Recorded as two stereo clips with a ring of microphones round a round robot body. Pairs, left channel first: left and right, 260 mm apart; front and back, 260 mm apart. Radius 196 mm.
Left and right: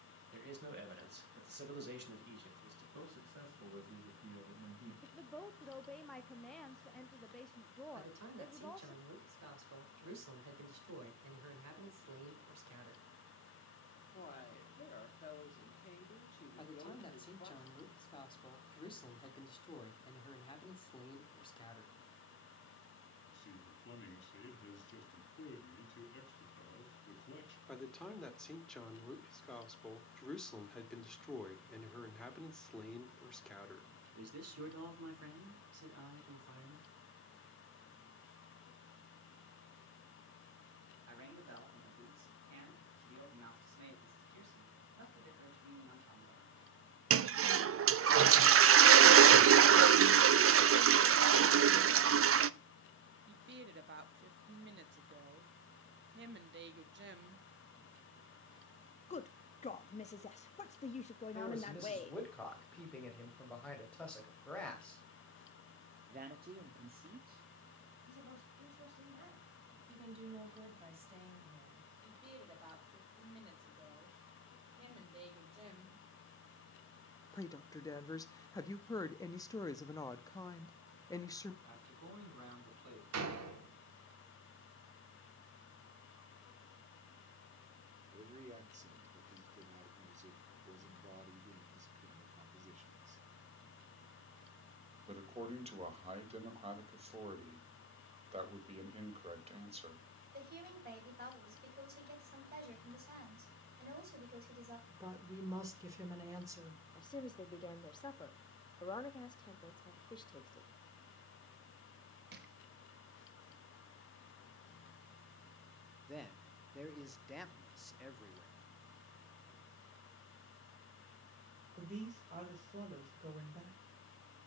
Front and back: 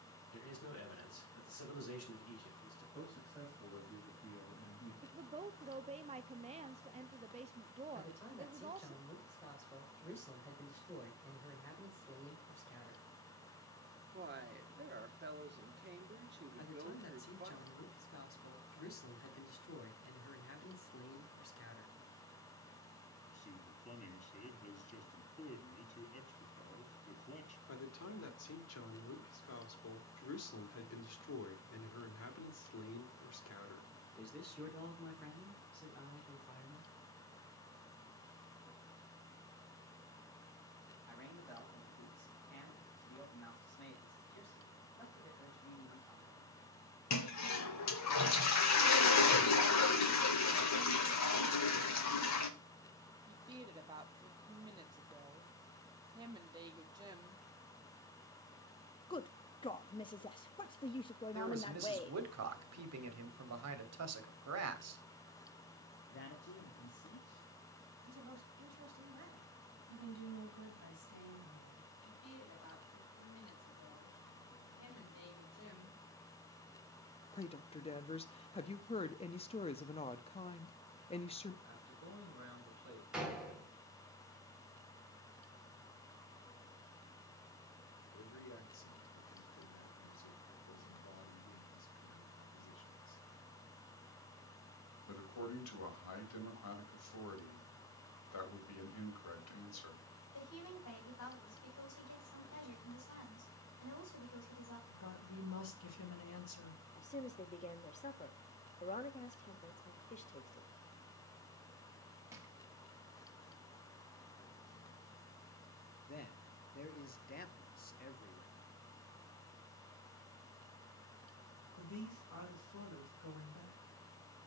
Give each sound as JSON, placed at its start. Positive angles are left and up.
{"t": 0.3, "sound": "a man speaking", "azimuth_deg": -40, "distance_m": 4.0}
{"t": 2.9, "sound": "a man speaking", "azimuth_deg": -90, "distance_m": 4.5}
{"t": 5.0, "sound": "a woman speaking", "azimuth_deg": 175, "distance_m": 0.6}
{"t": 7.9, "sound": "a man speaking", "azimuth_deg": -85, "distance_m": 2.5}
{"t": 14.1, "sound": "a woman speaking", "azimuth_deg": 145, "distance_m": 1.5}
{"t": 16.6, "sound": "a man speaking", "azimuth_deg": 20, "distance_m": 2.0}
{"t": 23.3, "sound": "a man speaking", "azimuth_deg": 60, "distance_m": 1.8}
{"t": 27.7, "sound": "a man speaking", "azimuth_deg": 0, "distance_m": 1.9}
{"t": 34.1, "sound": "a man speaking", "azimuth_deg": -85, "distance_m": 2.5}
{"t": 41.1, "sound": "a man speaking", "azimuth_deg": -85, "distance_m": 4.5}
{"t": 47.1, "sound": "a toilet flushing", "azimuth_deg": -50, "distance_m": 0.6}
{"t": 53.3, "sound": "a woman speaking", "azimuth_deg": -110, "distance_m": 0.8}
{"t": 59.1, "sound": "a woman speaking", "azimuth_deg": 55, "distance_m": 0.7}
{"t": 61.3, "sound": "a man speaking", "azimuth_deg": 175, "distance_m": 1.7}
{"t": 66.1, "sound": "a man speaking", "azimuth_deg": -35, "distance_m": 1.0}
{"t": 68.0, "sound": "a man speaking", "azimuth_deg": -150, "distance_m": 3.0}
{"t": 69.9, "sound": "a woman speaking", "azimuth_deg": -20, "distance_m": 3.5}
{"t": 72.0, "sound": "a woman speaking", "azimuth_deg": -20, "distance_m": 3.5}
{"t": 77.3, "sound": "a woman speaking", "azimuth_deg": 30, "distance_m": 0.7}
{"t": 81.6, "sound": "a man speaking", "azimuth_deg": -65, "distance_m": 5.5}
{"t": 83.1, "sound": "a door slam", "azimuth_deg": -95, "distance_m": 1.2}
{"t": 88.1, "sound": "a man speaking", "azimuth_deg": -30, "distance_m": 2.0}
{"t": 95.1, "sound": "a man speaking", "azimuth_deg": -25, "distance_m": 2.5}
{"t": 100.3, "sound": "a woman speaking", "azimuth_deg": -40, "distance_m": 4.5}
{"t": 104.9, "sound": "a woman speaking", "azimuth_deg": -10, "distance_m": 1.9}
{"t": 107.0, "sound": "a woman speaking", "azimuth_deg": 30, "distance_m": 1.1}
{"t": 112.3, "sound": "crushing", "azimuth_deg": -105, "distance_m": 0.9}
{"t": 116.1, "sound": "a man speaking", "azimuth_deg": 0, "distance_m": 1.2}
{"t": 121.8, "sound": "a man speaking", "azimuth_deg": -30, "distance_m": 2.5}